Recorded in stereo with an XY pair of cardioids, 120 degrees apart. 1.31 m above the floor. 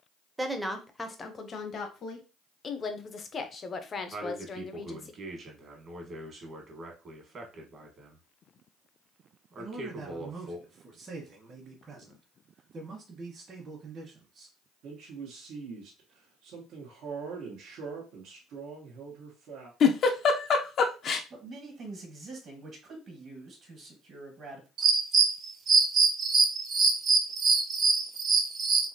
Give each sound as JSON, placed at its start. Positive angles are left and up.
{"t": 0.4, "sound": "a woman speaking", "azimuth_deg": -15, "distance_m": 0.8}
{"t": 2.6, "sound": "a woman speaking", "azimuth_deg": 35, "distance_m": 0.7}
{"t": 4.1, "sound": "a man speaking", "azimuth_deg": -45, "distance_m": 1.4}
{"t": 9.6, "sound": "a man speaking", "azimuth_deg": -35, "distance_m": 1.3}
{"t": 14.8, "sound": "a man speaking", "azimuth_deg": -70, "distance_m": 1.1}
{"t": 19.8, "sound": "a giggle", "azimuth_deg": 50, "distance_m": 0.6}
{"t": 21.3, "sound": "a man speaking", "azimuth_deg": -50, "distance_m": 1.6}
{"t": 24.8, "sound": "a bird", "azimuth_deg": -55, "distance_m": 1.1}